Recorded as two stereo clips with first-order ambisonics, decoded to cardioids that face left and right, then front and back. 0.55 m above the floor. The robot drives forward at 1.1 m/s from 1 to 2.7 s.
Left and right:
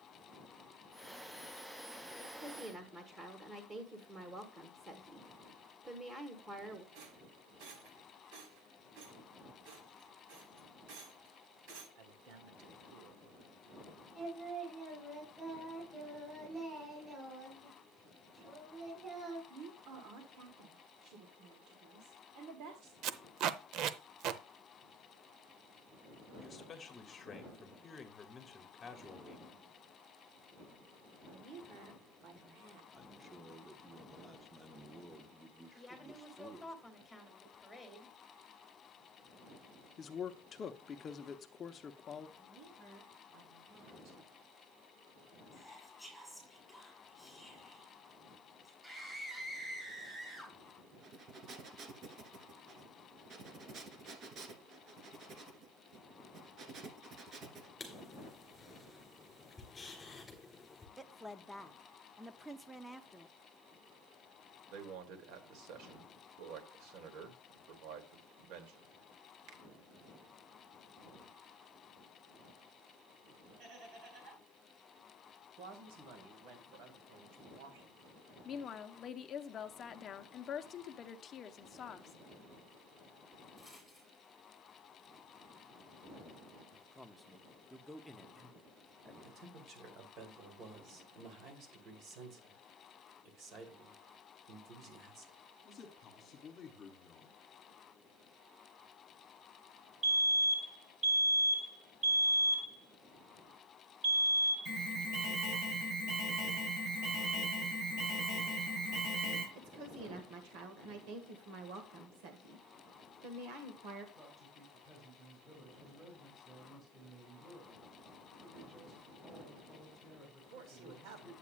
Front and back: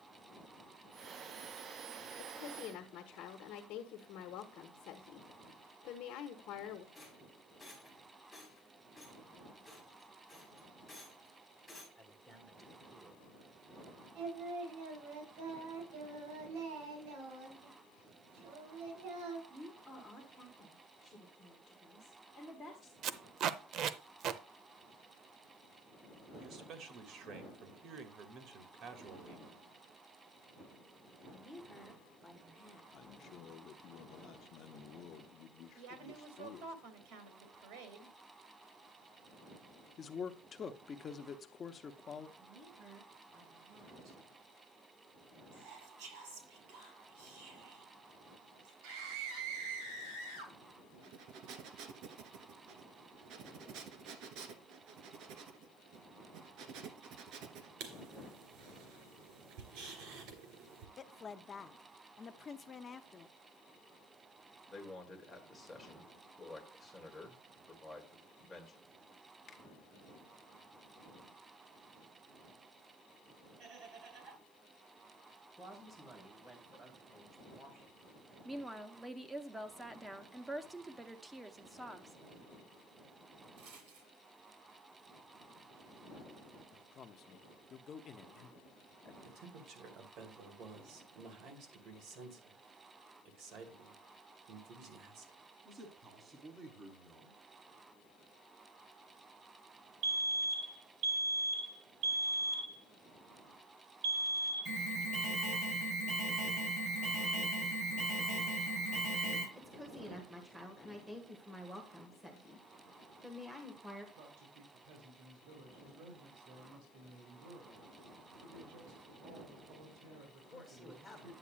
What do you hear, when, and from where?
2.2 s a woman speaking: 15° right, 1.8 m; by 6.8 s 20° right, 1.3 m
6.9 s a rattle: 95° right, 4.5 m
11.9 s a man speaking: 110° right, 1.6 m
14.2 s singing: 165° right, 6.5 m
19.5 s a woman speaking: 90° right, 1.9 m
23.0 s tape being pulled: 130° right, 0.6 m
26.4 s a man speaking: 150° left, 1.4 m
31.3 s a woman speaking: 90° right, 2 m
32.9 s a man speaking: 15° right, 0.9 m
35.8 s a woman speaking: straight behind, 3 m
40.0 s a man speaking: 50° left, 0.8 m
42.4 s a woman speaking: 130° right, 5 m
45.5 s whispering: straight behind, 7.5 m
48.8 s a scream: 170° right, 6.5 m
50.9 s breathing: 145° right, 1.6 m
57.8 s writing: 165° left, 2.5 m
61.0 s a woman speaking: 5° right, 0.6 m
64.7 s a man speaking: 85° right, 2 m
69.5 s a finger snap: 60° right, 1.6 m
73.6 s laughter: 130° right, 7 m
75.6 s a woman speaking: 105° right, 3 m
78.5 s a woman speaking: 105° left, 0.7 m
83.6 s a rattle: 170° right, 3.5 m
86.7 s a man speaking: 5° left, 0.7 m
89.2 s a man speaking: 140° right, 2.5 m
95.7 s a man speaking: 130° left, 1.5 m
100.0 s a fire alarm: 160° right, 2.5 m
104.7 s an alarm: 130° right, 5.5 m
109.5 s a woman speaking: 105° right, 1.6 m
114.2 s a man speaking: 160° right, 4.5 m
120.3 s a man speaking: 85° right, 5 m